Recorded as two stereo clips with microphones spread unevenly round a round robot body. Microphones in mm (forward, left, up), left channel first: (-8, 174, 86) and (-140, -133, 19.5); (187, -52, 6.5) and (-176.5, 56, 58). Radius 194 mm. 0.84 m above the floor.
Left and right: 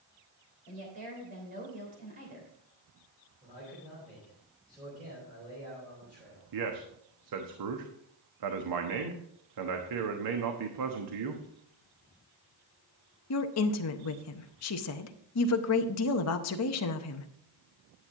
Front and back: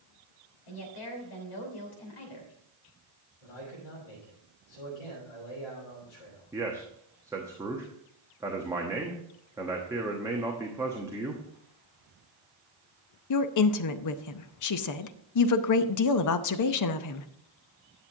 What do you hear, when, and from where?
0.7 s a woman speaking: 45° right, 3 m
3.4 s a man speaking: 35° right, 4 m
6.5 s a man speaking: 110° right, 1.1 m
13.3 s a woman speaking: 15° left, 0.7 m